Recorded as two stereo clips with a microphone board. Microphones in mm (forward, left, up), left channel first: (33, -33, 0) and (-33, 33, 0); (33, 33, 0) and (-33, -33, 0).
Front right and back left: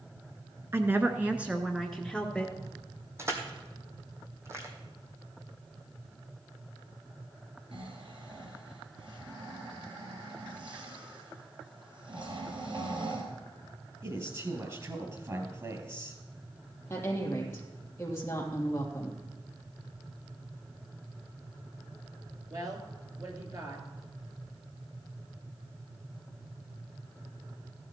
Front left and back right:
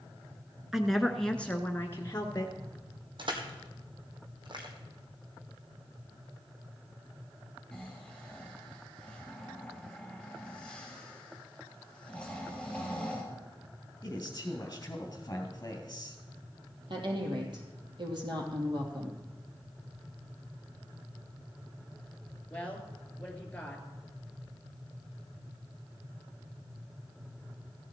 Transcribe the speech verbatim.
I never answer when I can help it. It is too much trouble to find a place. At any rate, it was not unwelcome. Well, what have you got?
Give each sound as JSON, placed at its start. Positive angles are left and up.
{"t": 0.7, "sound": "a woman speaking", "azimuth_deg": 145, "distance_m": 1.2}
{"t": 3.2, "sound": "crushing", "azimuth_deg": -165, "distance_m": 1.8}
{"t": 7.7, "sound": "snoring", "azimuth_deg": 120, "distance_m": 3.0}
{"t": 14.0, "sound": "a man speaking", "azimuth_deg": 90, "distance_m": 3.0}
{"t": 16.9, "sound": "a woman speaking", "azimuth_deg": -105, "distance_m": 3.0}
{"t": 22.5, "sound": "a woman speaking", "azimuth_deg": 115, "distance_m": 2.0}